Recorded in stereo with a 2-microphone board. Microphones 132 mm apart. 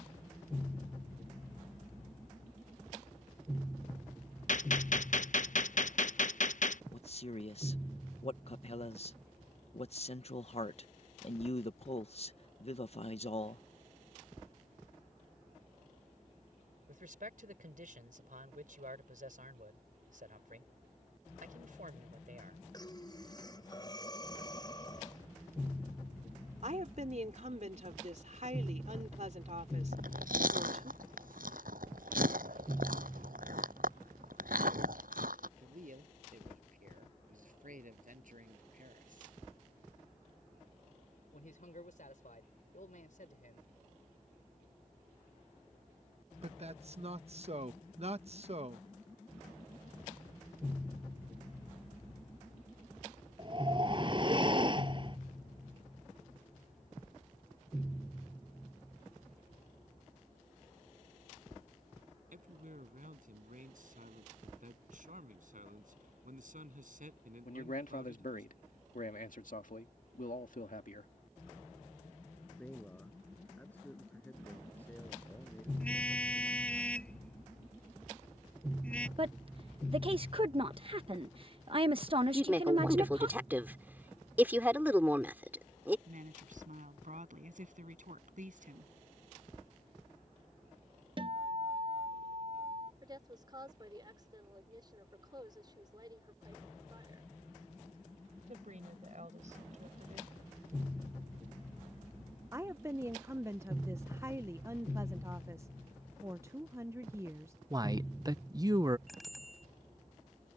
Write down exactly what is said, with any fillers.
What Sirius? What Capellas? What central heart? And you the pulse vivifies all. With respect to the conditions upon which you are to possess Arnwood, said Humphrey, I can inform you what they are. I have been the incumbent of this highly unpleasant office for two. Khalil, it would appear, was afraid of venturing to Paris. When his hunger was satisfied, the old man said to him, But that's not so, not so. Everywhere around him reigns silence, but that charming silence when the sun has set in an When your grandfather's buried, Graham answered softly, we'll all feel happier. Baylaw, absolutely prohibiting the sale of all native... But the case could not happen. I am astonished You'd you make can a imagine wonderful a detective, if you had a little more method. It... The manager smiled broadly, as if the retort pleased him. Her death was caused by the accidental ignition of her clothes as she was lighting her pipe at the fire. Sabrina, the eldest, interpreted. I have been the incumbent of this highly unpleasant office for two hundred years. Why, but you were...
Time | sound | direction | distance
4.5 | a gunshot | 65° left (ahead or behind) | ?
6.9 | a man speaking | 50° left (ahead or behind) | ?
16.9 | a man speaking | 75° right (ahead or behind) | ?
22.7 | breathing | 30° left (ahead or behind) | ?
26.6 | a woman speaking | 60° right (ahead or behind) | ?
29.9 | chewing | 80° right | ?
35.6 | a man speaking | 70° right (ahead or behind) | ?
41.3 | a man speaking | 65° left (ahead or behind) | ?
46.4 | a man speaking | 50° right (ahead or behind) | ?
53.4 | a whoosh | 35° right (ahead or behind) | ?
62.3 | a man speaking | 70° right (ahead or behind) | ?
67.5 | a man speaking | 70° left (ahead or behind) | ?
72.5 | a man speaking | 10° left (ahead or behind) | ?
75.8 | a car horn | 10° left (ahead or behind) | ?
79.2 | a woman speaking | 40° right (ahead or behind) | ?
82.3 | a woman speaking | 15° right (ahead or behind) | ?
86.1 | a woman speaking | 65° right (ahead or behind) | ?
91.2 | a guitar | 35° right (ahead or behind) | ?
93.0 | a woman speaking | 30° right (ahead or behind) | ?
98.5 | a woman speaking | 60° right (ahead or behind) | ?
102.5 | a woman speaking | 20° right (ahead or behind) | ?
107.7 | a man speaking | 25° right (ahead or behind) | ?
109.1 | a bicycle bell | centre (ahead or behind) | ?